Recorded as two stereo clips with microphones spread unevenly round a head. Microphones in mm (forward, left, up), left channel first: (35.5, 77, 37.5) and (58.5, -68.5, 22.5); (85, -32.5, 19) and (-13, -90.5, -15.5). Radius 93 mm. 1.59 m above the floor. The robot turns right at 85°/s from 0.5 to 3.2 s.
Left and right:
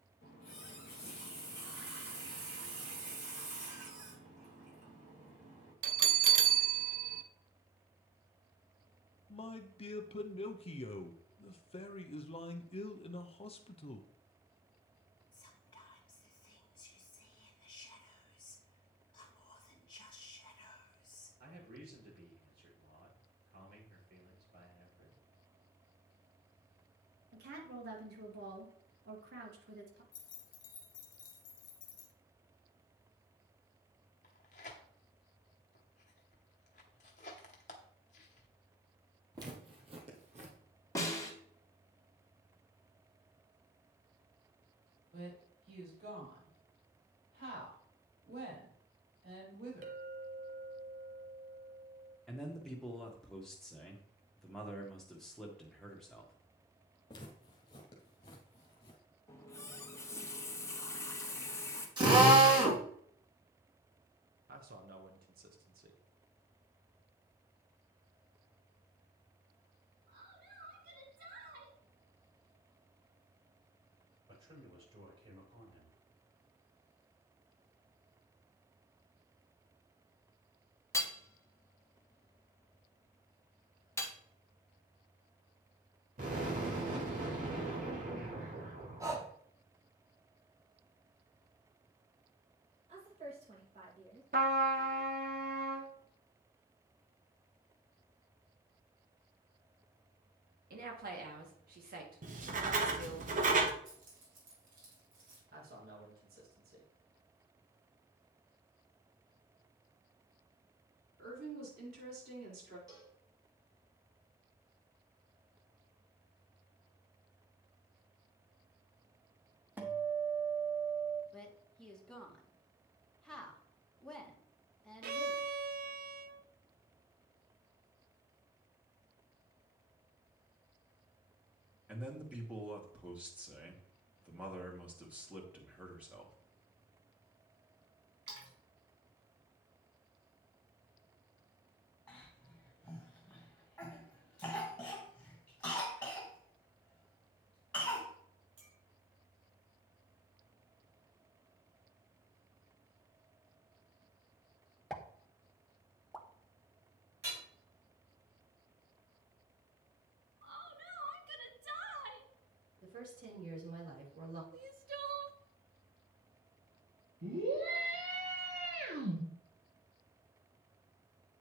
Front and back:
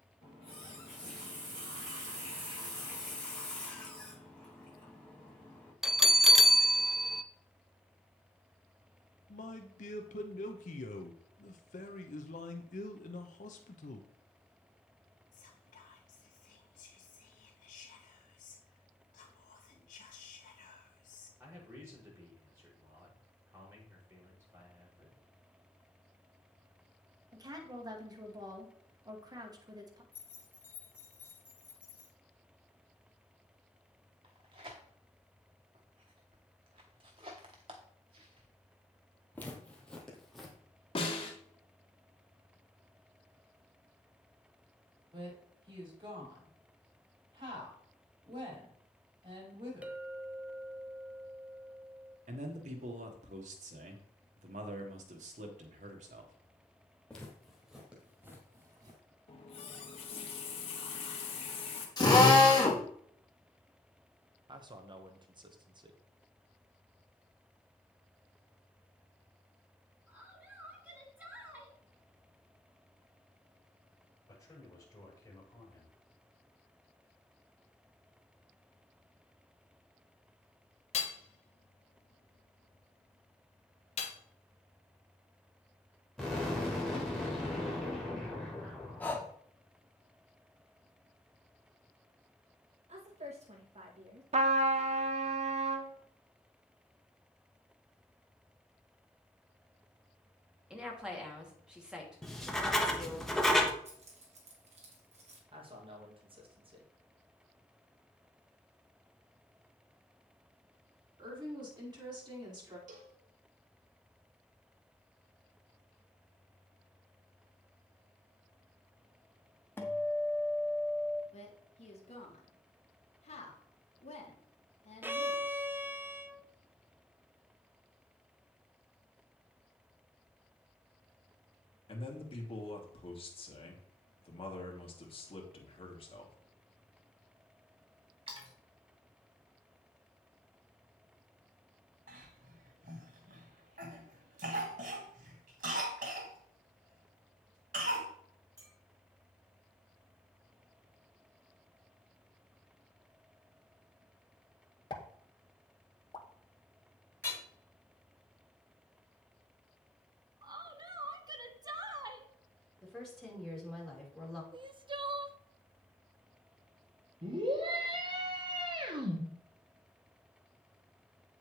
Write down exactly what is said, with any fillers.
My dear Pinocchio, the fairy is lying ill in a hospital. Sometimes the things you see in the shadows are more than just shadows. I have reason to be, answered Maud, calming her feelings by an effort. A cat rolled up into a ball or crouched with its paws. But he is gone. How? When? And whither? And then the people at the post say the mother must have slipped and hurt herself. I saw no inconsistency. Oh no, I'm gonna die! A tremulous joy came upon him. How's the first twenty-five years? In our play hours, she saked. I saw no inconsistency. Irving was interesting and struck. But he is gone. How? When? And who? And then the people at the post say the mother must have slipped and hurt herself. The first ten years of my life were lucky. Please don't!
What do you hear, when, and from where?
0.2 s a running tap: 85° left, 4.5 m; by 5.7 s 45° right, 4.5 m
5.8 s a bell: 55° right, 0.7 m
9.3 s a man speaking: 50° left, 0.7 m
15.3 s whispering: 45° left, 2 m
21.4 s a man speaking: 80° right, 6 m
27.3 s a woman speaking: 95° right, 2.5 m
30.1 s keys jangling: 95° left, 1.2 m
34.2 s tearing paper: 145° left, 0.9 m
39.4 s footsteps: 20° right, 2.5 m; by 40.6 s 50° right, 3 m
41.0 s a snare drum: 40° left, 2.5 m
45.1 s a woman speaking: 105° right, 5.5 m
49.8 s a clink: 60° right, 0.9 m
52.3 s a man speaking: 170° right, 1.4 m
57.1 s footsteps: 80° left, 1.9 m; by 59.0 s 145° left, 1.9 m
59.3 s a running tap: 35° left, 1.9 m
62.0 s a drill: 20° right, 3 m
64.5 s a man speaking: 105° right, 1.5 m
70.1 s a woman speaking: 75° right, 4 m
74.3 s a man speaking: 30° right, 6 m
80.9 s hammering: 30° left, 1.2 m
86.2 s an explosion: 55° right, 4 m
89.0 s breathing: 15° right, 1.4 m
92.9 s a woman speaking: 135° right, 2.5 m
94.3 s a trumpet: 125° right, 1.0 m
100.7 s a woman speaking: 65° right, 2.5 m
102.2 s writing: 50° right, 1.5 m
103.8 s keys jangling: 125° right, 3 m
105.5 s a man speaking: 110° right, 2.5 m
111.2 s a woman speaking: 100° right, 5 m
112.9 s a cowbell: 155° right, 1.8 m
119.8 s a guitar: straight ahead, 1.2 m
121.3 s a woman speaking: 15° left, 2.5 m
125.0 s a violin: 70° right, 0.6 m
131.9 s a man speaking: straight ahead, 2.5 m
138.3 s a splash: 110° right, 5 m
142.1 s a cough: straight behind, 1.9 m
148.6 s a clink: 90° right, 5 m
154.9 s a pop: 15° left, 1.1 m
157.2 s hammering: 40° right, 5.5 m
160.4 s a woman speaking: 90° right, 1.4 m
162.8 s a woman speaking: 55° right, 4.5 m
164.5 s crying: 105° right, 0.5 m
167.2 s a scream: 100° right, 2.5 m